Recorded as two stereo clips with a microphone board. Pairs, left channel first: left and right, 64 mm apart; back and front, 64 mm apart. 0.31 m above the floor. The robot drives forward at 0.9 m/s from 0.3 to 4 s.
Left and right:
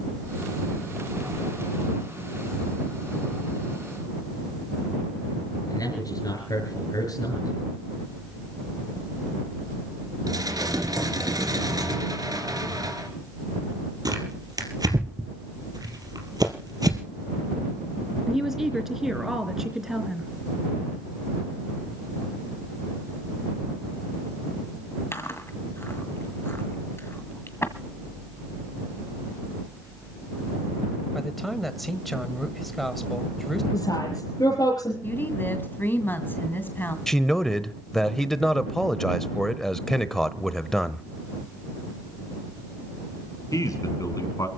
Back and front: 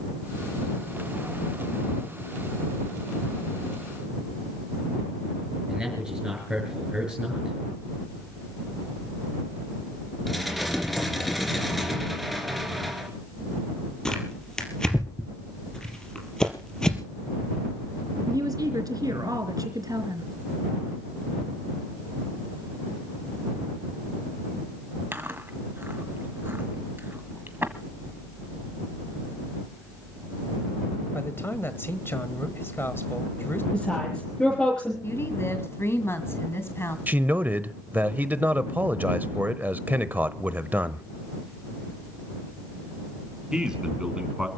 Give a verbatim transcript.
And that which is not hurtful hurts not. And he was eager to hear all that she could tell him. By the time that Saint John wrote his Gospel, Jerusalem... Besides, your folks... Beauty lived three months in this palace. She noted that he did not apologize for it as Kennicott would have done. He's been building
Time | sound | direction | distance
5.7 | a man speaking | 75° left | 6 m
10.3 | dishes clattering | 90° right | 3 m
14.1 | tearing paper | 100° right | 3 m
18.3 | a woman speaking | 5° right | 3.5 m
25.1 | chewing | 50° left | 1.8 m
31.1 | a man speaking | straight behind | 1.4 m
33.7 | a woman speaking | 105° left | 6.5 m
35.0 | a woman speaking | 140° left | 2.5 m
37.1 | a man speaking | 10° left | 1.0 m
43.5 | a man speaking | 80° left | 3.5 m